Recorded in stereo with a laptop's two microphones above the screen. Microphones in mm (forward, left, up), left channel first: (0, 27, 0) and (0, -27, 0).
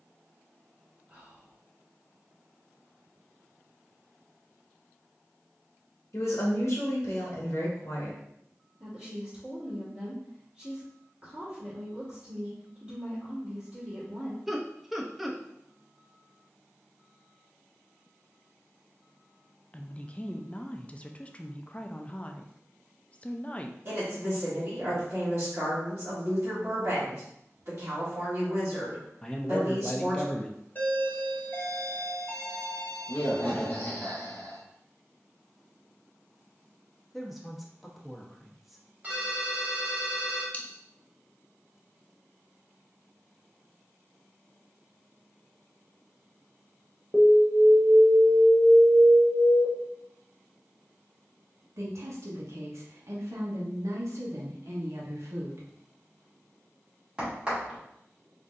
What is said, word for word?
He was unusually pale and very quiet. Now that she has told me of them, she's confidently looks to me to do my obvious duty at one. And when he came nigh to Sir Tristram, he cried on high, Sir Knight. In its vicinity are the famous gardens of Luther Burbank, the California Wizard. I am ordered by the fortune- government. You're having a headache. There was once a poor prince. They tested the cakes and found them nicer than any other food.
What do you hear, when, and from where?
1.1 s whispering: 20° right (ahead or behind), 2 m
6.1 s a woman speaking: 55° left (ahead or behind), 1.0 m
8.8 s a woman speaking: 20° right (ahead or behind), 1.7 m
14.5 s laughter: 5° right (ahead or behind), 0.9 m
19.7 s a woman speaking: 25° left (ahead or behind), 0.5 m
23.9 s a woman speaking: 40° right (ahead or behind), 1.4 m
29.2 s a man speaking: 15° left (ahead or behind), 0.7 m
30.8 s a doorbell: 35° left (ahead or behind), 1.3 m
37.1 s a woman speaking: centre (ahead or behind), 1.1 m
39.0 s a ringtone: 30° right (ahead or behind), 1.7 m
40.5 s a dropped coin: 25° left (ahead or behind), 0.8 m
47.1 s an alarm: centre (ahead or behind), 1.1 m
51.8 s a woman speaking: 55° right (ahead or behind), 1.1 m
57.2 s a crack: 20° right (ahead or behind), 1.9 m